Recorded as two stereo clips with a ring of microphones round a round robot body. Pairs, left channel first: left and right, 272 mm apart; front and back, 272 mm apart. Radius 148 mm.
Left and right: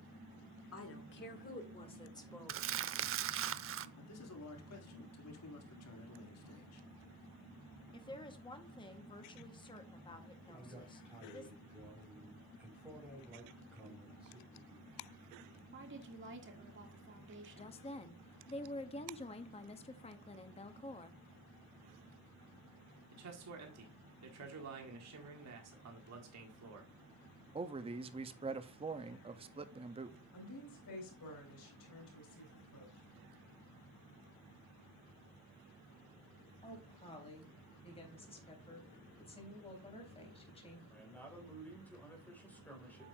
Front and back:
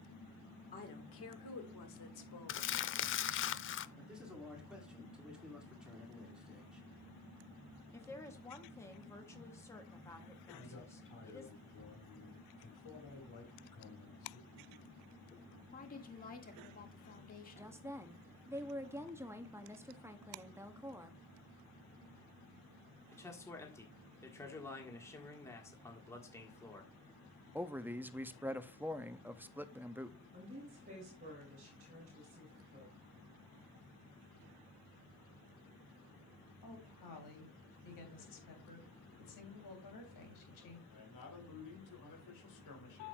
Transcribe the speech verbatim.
I don't care who it was that spoke. This is a large question to which we must return at a later stage. If there is one thing virtually certain about hypnosis, it is... Why did you lie to her about the Foundation? Just then, they were again joined by Mister Franklin and Belcour. The chests were empty, their treasure lying in a shimmering mass upon the blood-stained floor. Over these we spread a flooring of split bamboo. Undine's face burned as she turned to receive the book. Oh, Polly, began Missus Pepper, with single look on her face. She changed. I am not alluding to unofficial skirmishes.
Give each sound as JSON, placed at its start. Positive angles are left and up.
{"t": 0.7, "sound": "a woman speaking", "azimuth_deg": 60, "distance_m": 1.6}
{"t": 2.5, "sound": "crumpling", "azimuth_deg": -45, "distance_m": 0.6}
{"t": 4.0, "sound": "a man speaking", "azimuth_deg": 95, "distance_m": 2.0}
{"t": 7.9, "sound": "a woman speaking", "azimuth_deg": 60, "distance_m": 1.0}
{"t": 10.5, "sound": "a man speaking", "azimuth_deg": -5, "distance_m": 5.5}
{"t": 15.6, "sound": "a woman speaking", "azimuth_deg": -55, "distance_m": 1.9}
{"t": 17.6, "sound": "a woman speaking", "azimuth_deg": 115, "distance_m": 0.6}
{"t": 23.1, "sound": "a man speaking", "azimuth_deg": -80, "distance_m": 1.7}
{"t": 27.6, "sound": "a man speaking", "azimuth_deg": -110, "distance_m": 0.5}
{"t": 30.3, "sound": "a woman speaking", "azimuth_deg": 120, "distance_m": 3.5}
{"t": 36.6, "sound": "a woman speaking", "azimuth_deg": 20, "distance_m": 3.5}
{"t": 40.9, "sound": "a man speaking", "azimuth_deg": 5, "distance_m": 3.5}